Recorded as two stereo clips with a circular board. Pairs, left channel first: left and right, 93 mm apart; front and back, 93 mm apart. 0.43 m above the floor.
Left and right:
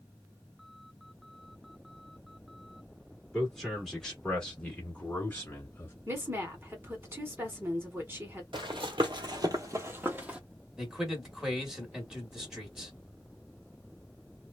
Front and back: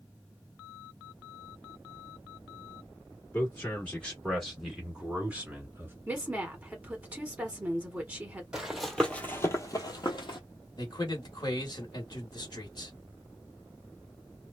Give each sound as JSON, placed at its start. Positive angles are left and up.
{"t": 3.3, "sound": "a man speaking", "azimuth_deg": 0, "distance_m": 1.5}
{"t": 6.1, "sound": "a woman speaking", "azimuth_deg": -125, "distance_m": 1.3}
{"t": 8.5, "sound": "running footsteps", "azimuth_deg": -100, "distance_m": 0.9}
{"t": 10.8, "sound": "a man speaking", "azimuth_deg": -5, "distance_m": 1.5}